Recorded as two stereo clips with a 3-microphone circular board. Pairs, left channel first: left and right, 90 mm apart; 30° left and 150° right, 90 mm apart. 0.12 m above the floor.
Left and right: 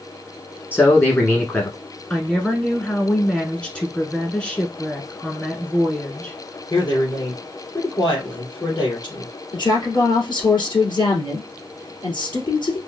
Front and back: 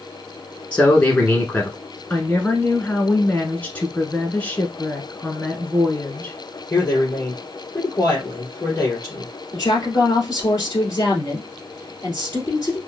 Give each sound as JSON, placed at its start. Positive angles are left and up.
{"t": 0.7, "sound": "a man speaking", "azimuth_deg": 75, "distance_m": 1.1}
{"t": 2.1, "sound": "a woman speaking", "azimuth_deg": 40, "distance_m": 1.1}
{"t": 6.7, "sound": "a man speaking", "azimuth_deg": 85, "distance_m": 2.5}
{"t": 9.5, "sound": "a woman speaking", "azimuth_deg": 75, "distance_m": 2.0}